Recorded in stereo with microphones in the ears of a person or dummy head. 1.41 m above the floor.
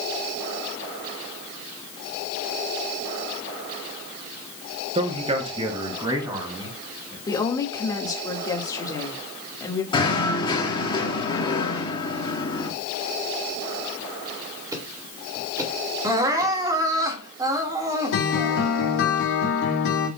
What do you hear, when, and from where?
5.0 s a man speaking: 35° right (ahead or behind), 1.4 m; by 7.2 s 20° right (ahead or behind), 3.5 m
7.3 s a woman speaking: 20° left (ahead or behind), 1.7 m
9.9 s knocking: 25° left (ahead or behind), 1.9 m
14.7 s ticking: 15° right (ahead or behind), 2 m
16.0 s crying: 25° right (ahead or behind), 1.7 m
18.1 s a guitar: 75° left (ahead or behind), 1.8 m